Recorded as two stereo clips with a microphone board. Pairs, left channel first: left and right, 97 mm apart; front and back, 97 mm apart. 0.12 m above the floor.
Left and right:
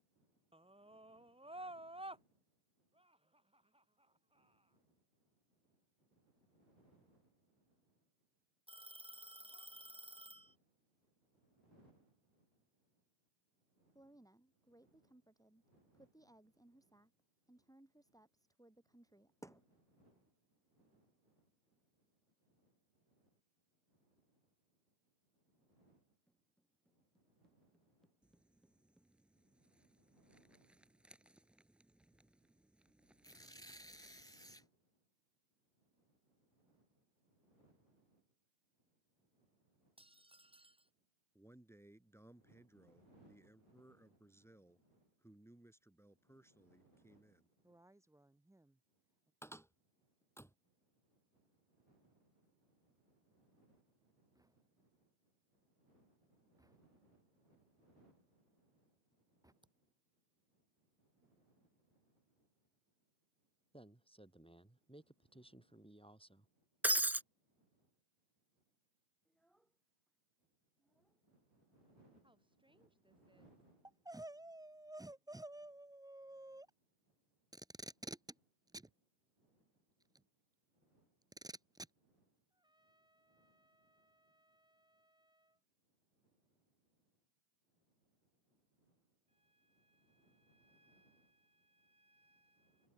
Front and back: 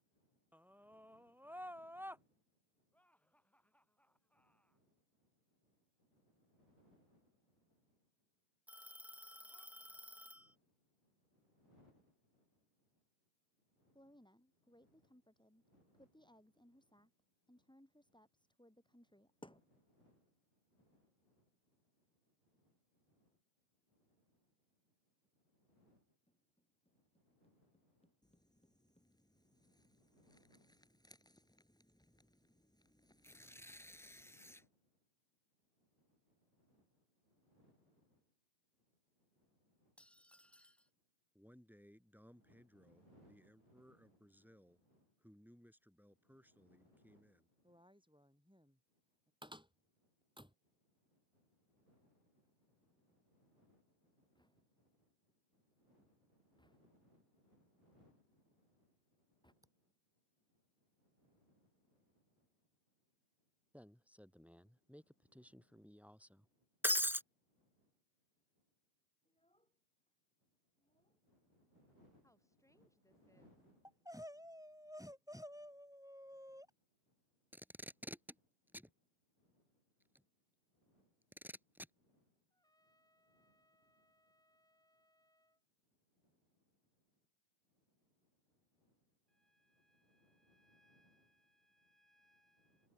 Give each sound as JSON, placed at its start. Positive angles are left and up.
{"t": 0.5, "sound": "a scream", "azimuth_deg": -105}
{"t": 2.9, "sound": "laughter", "azimuth_deg": -75}
{"t": 8.7, "sound": "a phone ringing", "azimuth_deg": -105}
{"t": 13.9, "sound": "a woman speaking", "azimuth_deg": 35}
{"t": 19.4, "sound": "a thud", "azimuth_deg": 30}
{"t": 26.3, "sound": "footsteps", "azimuth_deg": 10}
{"t": 28.2, "sound": "crumpling", "azimuth_deg": -15}
{"t": 33.2, "sound": "tearing paper", "azimuth_deg": 55}
{"t": 40.0, "sound": "dishes clattering", "azimuth_deg": -75}
{"t": 41.4, "sound": "a man speaking", "azimuth_deg": 125}
{"t": 47.6, "sound": "a woman speaking", "azimuth_deg": -150}
{"t": 49.4, "sound": "a cupboard door", "azimuth_deg": 150}
{"t": 54.4, "sound": "knocking", "azimuth_deg": -40}
{"t": 59.6, "sound": "a camera shutter", "azimuth_deg": -125}
{"t": 63.7, "sound": "a man speaking", "azimuth_deg": 105}
{"t": 66.8, "sound": "breaking glass", "azimuth_deg": -140}
{"t": 69.2, "sound": "a child speaking", "azimuth_deg": 5}
{"t": 72.2, "sound": "a woman speaking", "azimuth_deg": -55}
{"t": 73.8, "sound": "crying", "azimuth_deg": -135}
{"t": 77.5, "sound": "tape being pulled", "azimuth_deg": -115}
{"t": 82.5, "sound": "a trumpet", "azimuth_deg": -50}
{"t": 89.3, "sound": "a violin", "azimuth_deg": -85}